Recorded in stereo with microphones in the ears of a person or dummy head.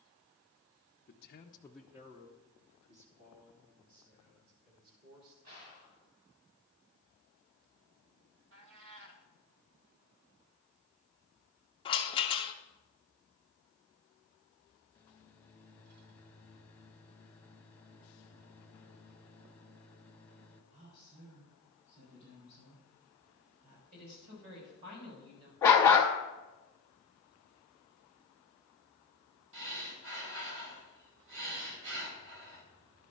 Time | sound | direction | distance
1.1 | a man speaking | 50° left (ahead or behind) | 0.8 m
5.4 | a gunshot | 50° right (ahead or behind) | 4 m
8.5 | a cat meowing | 60° right (ahead or behind) | 1.3 m
11.8 | a rattle | 25° left (ahead or behind) | 0.8 m
14.9 | a microwave | 10° left (ahead or behind) | 0.9 m
20.7 | a woman speaking | 45° right (ahead or behind) | 5.5 m
23.9 | a woman speaking | 50° right (ahead or behind) | 4.5 m
25.6 | a dog barking | 15° left (ahead or behind) | 0.6 m
29.5 | breathing | 70° right (ahead or behind) | 2.5 m